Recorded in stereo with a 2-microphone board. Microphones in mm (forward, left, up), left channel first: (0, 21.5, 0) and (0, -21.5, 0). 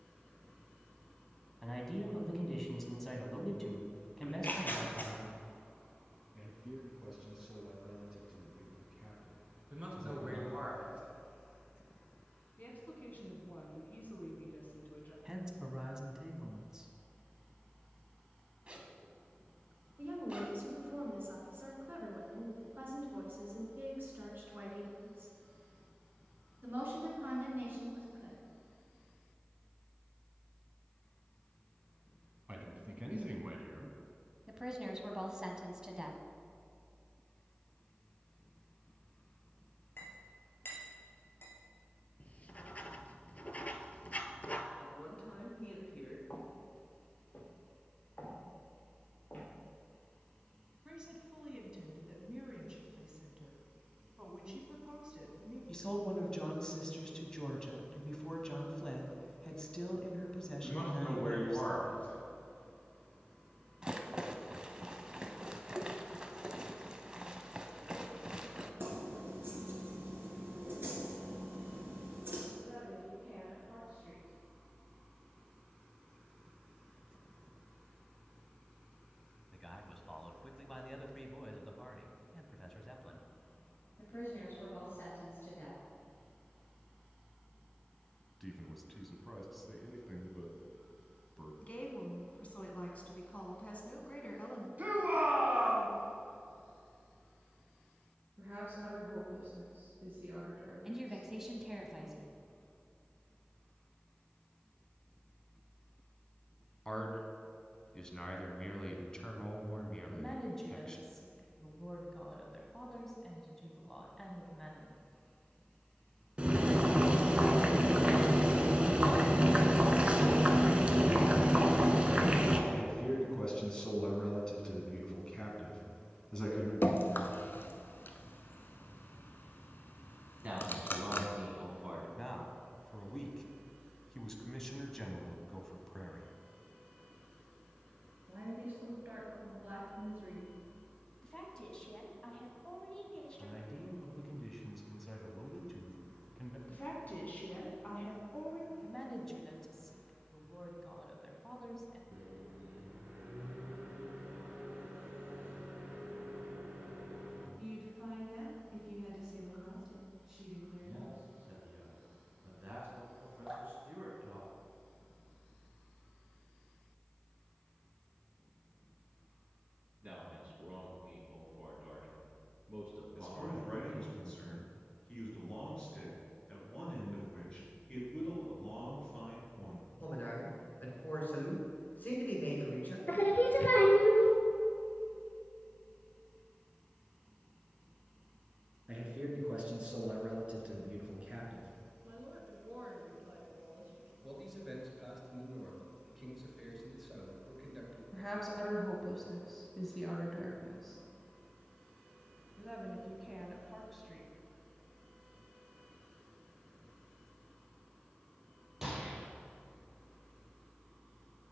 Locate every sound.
1.6 s a man speaking: 5° left (ahead or behind), 1.6 m
4.2 s tearing paper: 55° left (ahead or behind), 1.2 m
6.3 s a man speaking: 5° right (ahead or behind), 1.4 m
9.7 s a man speaking: 30° right (ahead or behind), 2.5 m
12.6 s a woman speaking: 45° left (ahead or behind), 1.8 m
15.2 s a man speaking: 15° right (ahead or behind), 1.2 m
18.7 s a zipper: 30° right (ahead or behind), 1.2 m
20.0 s a woman speaking: 55° right (ahead or behind), 2.5 m
26.6 s a woman speaking: 60° right (ahead or behind), 2.5 m
32.5 s a man speaking: 35° right (ahead or behind), 1.3 m
34.5 s a woman speaking: 20° right (ahead or behind), 1.1 m
40.0 s a clink: 60° left (ahead or behind), 2 m
42.2 s writing: 35° left (ahead or behind), 0.6 m
44.8 s a woman speaking: 25° left (ahead or behind), 2.5 m
46.3 s footsteps: 50° left (ahead or behind), 2 m; by 49.5 s 30° left (ahead or behind), 3.5 m
50.9 s a woman speaking: 20° right (ahead or behind), 1.8 m
55.7 s a woman speaking: 20° left (ahead or behind), 1.3 m
60.6 s a man speaking: 40° left (ahead or behind), 2 m
63.8 s a rattle: 20° right (ahead or behind), 0.7 m
68.8 s keys jangling: 65° right (ahead or behind), 2.5 m
72.6 s a woman speaking: 20° right (ahead or behind), 2.5 m
79.5 s a man speaking: 5° left (ahead or behind), 1.0 m
84.0 s a woman speaking: 70° left (ahead or behind), 3.5 m
88.4 s a man speaking: centre (ahead or behind), 1.2 m
91.6 s a woman speaking: 40° left (ahead or behind), 1.5 m
94.8 s a shout: 40° right (ahead or behind), 1.8 m
98.4 s a woman speaking: 50° right (ahead or behind), 3 m
100.8 s a woman speaking: 10° right (ahead or behind), 1.5 m
106.8 s a man speaking: 20° left (ahead or behind), 1.3 m
110.0 s a woman speaking: 5° left (ahead or behind), 1.0 m
116.4 s boiling: 35° right (ahead or behind), 0.9 m
122.7 s a man speaking: 15° left (ahead or behind), 2 m
126.8 s dripping: 60° left (ahead or behind), 0.7 m
130.4 s a man speaking: 30° right (ahead or behind), 1.9 m
132.2 s a man speaking: 10° left (ahead or behind), 1.2 m
138.3 s a woman speaking: 45° right (ahead or behind), 2.5 m
141.2 s a woman speaking: 20° left (ahead or behind), 1.6 m
143.4 s a man speaking: centre (ahead or behind), 1.3 m
146.7 s a woman speaking: 40° left (ahead or behind), 2.5 m
148.7 s a woman speaking: 10° left (ahead or behind), 1.3 m
152.1 s a microwave: 60° right (ahead or behind), 2.5 m
157.6 s a woman speaking: 15° right (ahead or behind), 2.5 m
160.8 s a man speaking: 55° right (ahead or behind), 3 m
163.5 s dripping: centre (ahead or behind), 1.3 m
170.0 s a man speaking: 25° right (ahead or behind), 2 m
173.2 s a man speaking: 15° left (ahead or behind), 3.5 m
180.0 s a man speaking: 50° left (ahead or behind), 2.5 m
183.1 s singing: 50° left (ahead or behind), 0.9 m
188.9 s a man speaking: 35° right (ahead or behind), 2 m
192.0 s a woman speaking: 60° right (ahead or behind), 2.5 m
194.2 s a man speaking: centre (ahead or behind), 2.5 m
198.1 s a woman speaking: centre (ahead or behind), 1.1 m
202.6 s a woman speaking: 5° right (ahead or behind), 1.3 m
208.8 s a gunshot: 15° right (ahead or behind), 3.5 m